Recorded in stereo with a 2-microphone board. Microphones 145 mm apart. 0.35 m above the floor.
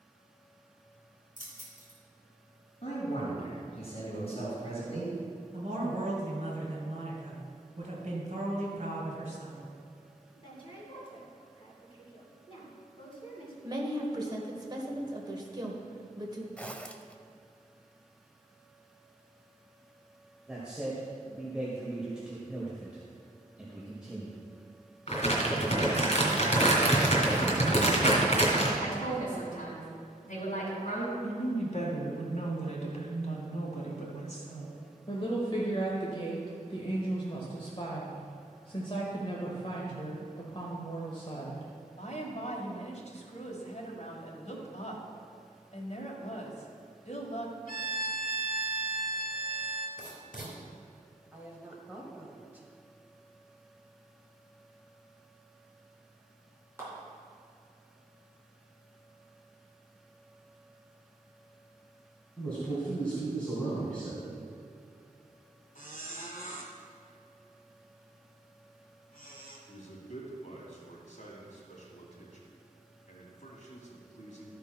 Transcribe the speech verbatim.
I wonder, he said to himself presently, the more worldly mother than Monica would have been thoroughly proud of her son. Many have presented specimens of their skill, but to... That said, we beg the reader to take note of it, and we continue. I told her sometimes, they were like a rum. It would be better it would know that I depend on nobody but myself. Her little figure at the gate, the angels must espy, since I could never find her upon the mortal side. By and by he managed to screw his head around and look up, and there it was, ill luck. I have not thought about it. You must pull through the sweetness alone, he said.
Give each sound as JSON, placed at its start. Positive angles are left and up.
{"t": 1.4, "sound": "keys jangling", "side_deg": 10, "distance_m": 3.5}
{"t": 2.8, "sound": "a man speaking", "side_deg": 40, "distance_m": 3.0}
{"t": 5.5, "sound": "a man speaking", "side_deg": -55, "distance_m": 2.5}
{"t": 10.4, "sound": "a woman speaking", "side_deg": 35, "distance_m": 3.0}
{"t": 13.6, "sound": "a woman speaking", "side_deg": -30, "distance_m": 1.3}
{"t": 16.6, "sound": "a zipper", "side_deg": 10, "distance_m": 0.5}
{"t": 20.5, "sound": "a man speaking", "side_deg": -5, "distance_m": 1.8}
{"t": 25.1, "sound": "crumpling", "side_deg": 50, "distance_m": 2.0}
{"t": 28.8, "sound": "a woman speaking", "side_deg": 55, "distance_m": 2.5}
{"t": 31.2, "sound": "a woman speaking", "side_deg": 50, "distance_m": 2.0}
{"t": 35.1, "sound": "a woman speaking", "side_deg": 35, "distance_m": 1.2}
{"t": 42.0, "sound": "a woman speaking", "side_deg": 50, "distance_m": 1.5}
{"t": 47.7, "sound": "a violin", "side_deg": 75, "distance_m": 0.8}
{"t": 50.0, "sound": "writing", "side_deg": 65, "distance_m": 3.0}
{"t": 51.3, "sound": "a woman speaking", "side_deg": -10, "distance_m": 1.9}
{"t": 56.8, "sound": "a clap", "side_deg": -15, "distance_m": 3.5}
{"t": 62.4, "sound": "a man speaking", "side_deg": 5, "distance_m": 2.5}
{"t": 65.8, "sound": "a squeak", "side_deg": 70, "distance_m": 1.9}
{"t": 69.7, "sound": "a man speaking", "side_deg": 55, "distance_m": 2.0}